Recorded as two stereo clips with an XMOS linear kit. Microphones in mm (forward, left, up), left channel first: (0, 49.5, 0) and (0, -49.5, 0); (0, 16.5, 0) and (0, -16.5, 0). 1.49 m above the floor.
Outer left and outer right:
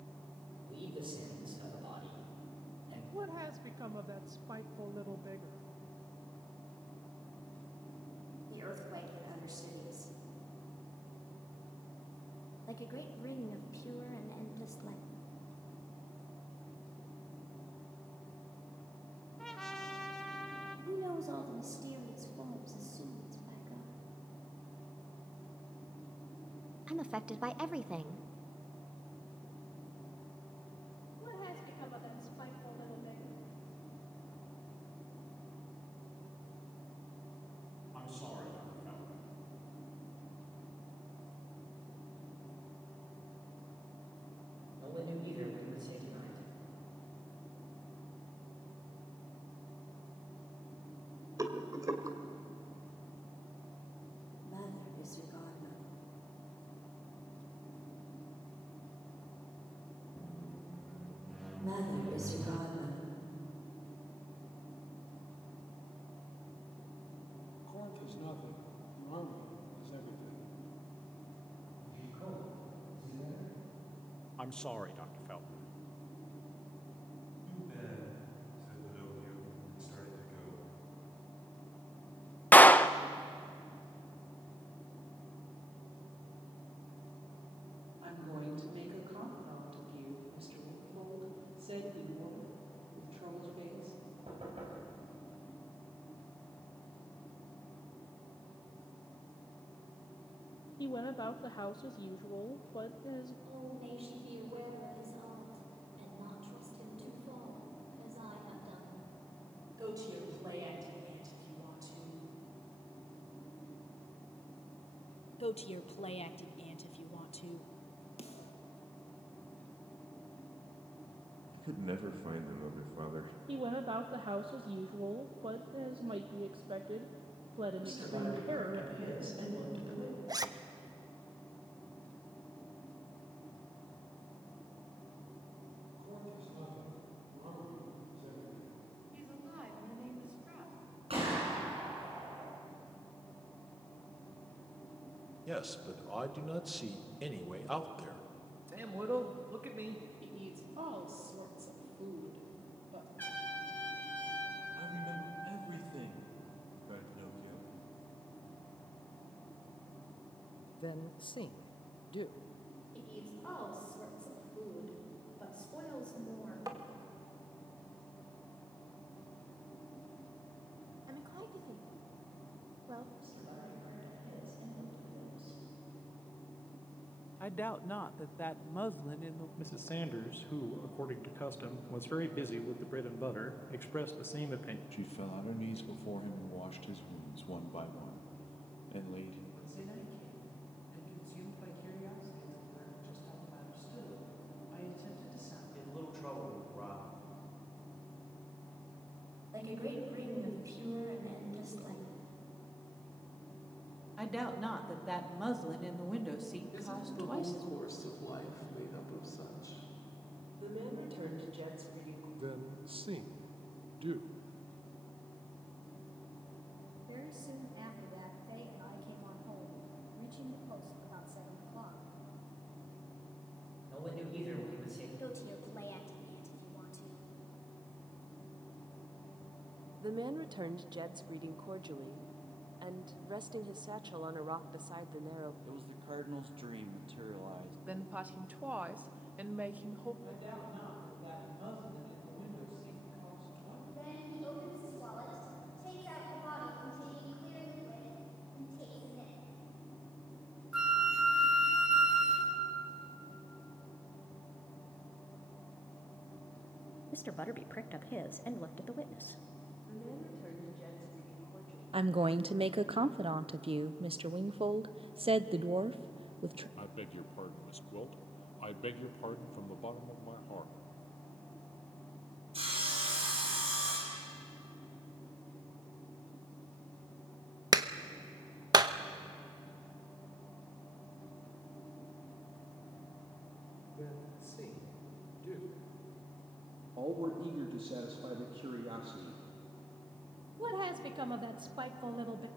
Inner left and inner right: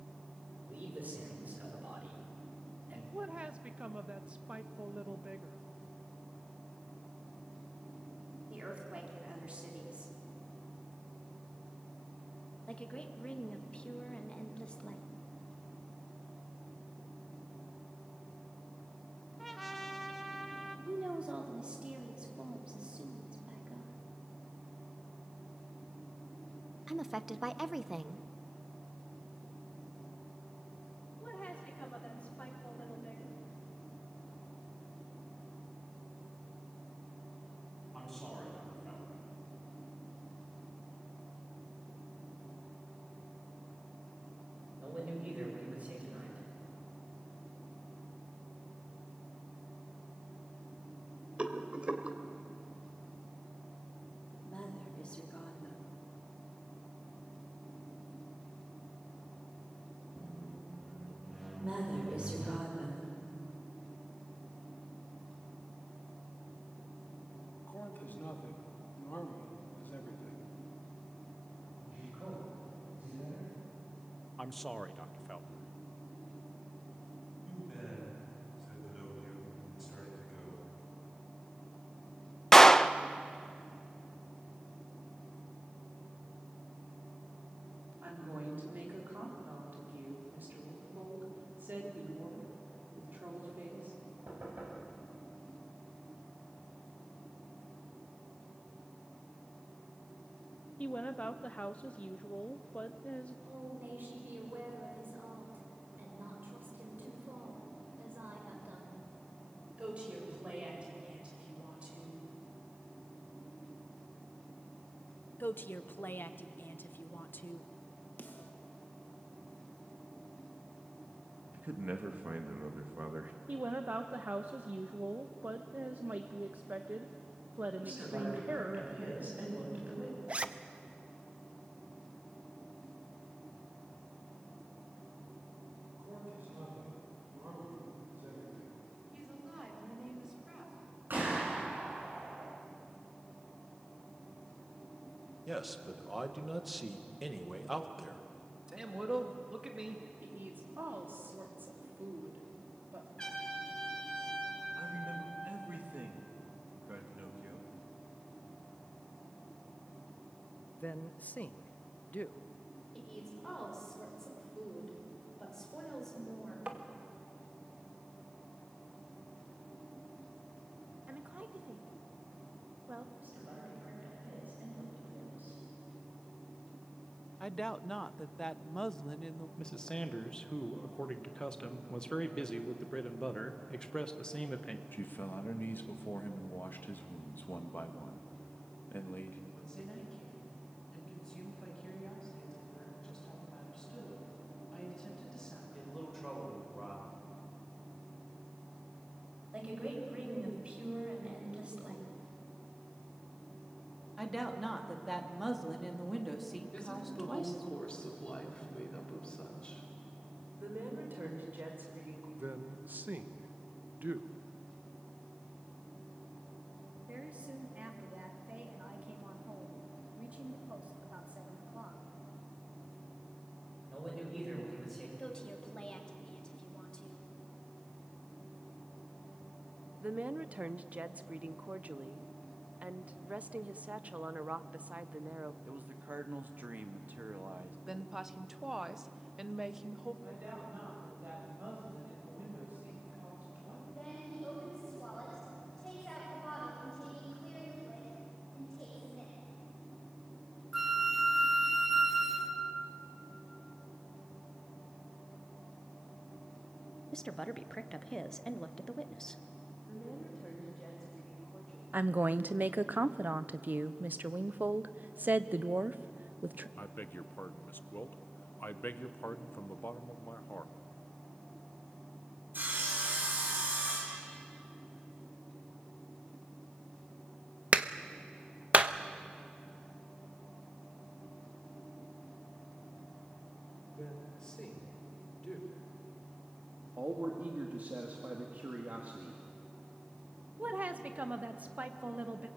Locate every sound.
0.7 s a man speaking: 60° right (ahead or behind), 6.5 m; by 3.0 s 55° right (ahead or behind), 4 m
3.1 s a woman speaking: 40° right (ahead or behind), 1.1 m
8.5 s a woman speaking: 40° right (ahead or behind), 4 m
12.7 s a woman speaking: 30° left (ahead or behind), 2 m
19.4 s a trumpet: 5° left (ahead or behind), 1.4 m
20.9 s a woman speaking: 35° right (ahead or behind), 3.5 m
26.9 s a woman speaking: 10° right (ahead or behind), 0.6 m
31.2 s a woman speaking: 45° left (ahead or behind), 5 m
37.9 s a man speaking: centre (ahead or behind), 10 m
44.8 s a man speaking: 45° right (ahead or behind), 8 m
51.4 s a rattle: 35° right (ahead or behind), 1.9 m
54.5 s a woman speaking: 30° left (ahead or behind), 3.5 m
60.1 s a squeak: centre (ahead or behind), 0.8 m
61.6 s a woman speaking: 35° right (ahead or behind), 7 m
67.7 s a man speaking: 70° left (ahead or behind), 3.5 m
71.8 s a man speaking: 45° right (ahead or behind), 8.5 m
74.4 s a man speaking: 10° left (ahead or behind), 1.1 m
77.5 s a man speaking: 10° right (ahead or behind), 9 m
82.5 s a clap: 15° left (ahead or behind), 0.7 m
88.0 s a woman speaking: 70° right (ahead or behind), 4.5 m
94.3 s knocking: 75° right (ahead or behind), 7 m
100.8 s a woman speaking: 40° left (ahead or behind), 0.6 m
103.5 s a woman speaking: 80° right, 6 m
109.8 s a woman speaking: 35° right (ahead or behind), 7.5 m
115.4 s a woman speaking: 85° left, 1.2 m
118.2 s a snare drum: 85° left, 1.7 m
121.5 s a man speaking: 60° right (ahead or behind), 1.7 m
123.5 s a woman speaking: 60° right (ahead or behind), 1.0 m
127.8 s a woman speaking: 60° right (ahead or behind), 9.5 m
130.3 s a zipper: 40° right (ahead or behind), 0.8 m
136.0 s a man speaking: 85° right, 7.5 m
139.1 s a woman speaking: 15° right (ahead or behind), 5.5 m
141.1 s a gunshot: 75° right (ahead or behind), 10 m
145.5 s a man speaking: centre (ahead or behind), 1.8 m
148.7 s a man speaking: 25° right (ahead or behind), 2 m
150.2 s a woman speaking: 85° right, 4 m
153.2 s a trumpet: 15° left (ahead or behind), 7 m
154.8 s a man speaking: 60° right (ahead or behind), 3 m
160.8 s a man speaking: 55° left (ahead or behind), 0.7 m
162.9 s a woman speaking: 10° left (ahead or behind), 6 m
166.7 s tapping: 35° right (ahead or behind), 2 m
171.1 s a woman speaking: 40° right (ahead or behind), 2.0 m
173.2 s a woman speaking: 65° right (ahead or behind), 9 m
177.4 s a woman speaking: 20° left (ahead or behind), 0.6 m
179.6 s a man speaking: 20° left (ahead or behind), 1.4 m
184.9 s a man speaking: 80° left, 1.8 m
189.5 s a woman speaking: 15° left (ahead or behind), 8 m
195.7 s a man speaking: centre (ahead or behind), 6.5 m
199.5 s a woman speaking: 35° right (ahead or behind), 7 m
204.2 s a woman speaking: 5° right (ahead or behind), 2.5 m
206.7 s a woman speaking: 35° left (ahead or behind), 4 m
210.6 s a woman speaking: 70° right (ahead or behind), 4.5 m
212.4 s a man speaking: 60° right (ahead or behind), 1.2 m
217.1 s a woman speaking: 45° right (ahead or behind), 2.5 m
223.9 s a man speaking: 5° right (ahead or behind), 8 m
225.2 s a woman speaking: 30° left (ahead or behind), 3.5 m
230.0 s a woman speaking: 50° right (ahead or behind), 0.8 m
235.7 s a man speaking: 60° right (ahead or behind), 1.3 m
237.9 s a woman speaking: 15° right (ahead or behind), 1.1 m
240.2 s a woman speaking: 65° right (ahead or behind), 8.5 m
243.9 s a woman speaking: 10° left (ahead or behind), 7.5 m
250.7 s a flute: 5° right (ahead or behind), 1.2 m
257.1 s a woman speaking: 20° left (ahead or behind), 0.8 m
259.8 s a woman speaking: 5° left (ahead or behind), 3 m
261.9 s a woman speaking: 65° right (ahead or behind), 0.8 m
266.8 s a man speaking: 80° left, 0.8 m
272.5 s sawing: 70° right (ahead or behind), 5 m
277.7 s a clap: 40° right (ahead or behind), 0.8 m
284.0 s a man speaking: 25° left (ahead or behind), 5 m
287.0 s a man speaking: 60° right (ahead or behind), 2.0 m
290.6 s a woman speaking: 50° right (ahead or behind), 1.5 m